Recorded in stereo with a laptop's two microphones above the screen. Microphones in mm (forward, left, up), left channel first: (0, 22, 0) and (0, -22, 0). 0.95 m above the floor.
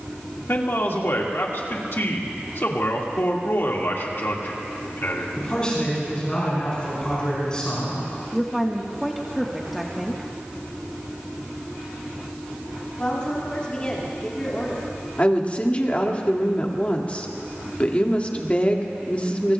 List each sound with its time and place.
0.5 s a man speaking: 65° left (ahead or behind), 1.9 m
5.4 s a man speaking: 20° left (ahead or behind), 5.5 m
8.3 s a woman speaking: centre (ahead or behind), 1.3 m
13.0 s a woman speaking: 30° left (ahead or behind), 2 m
15.2 s a woman speaking: 30° left (ahead or behind), 2 m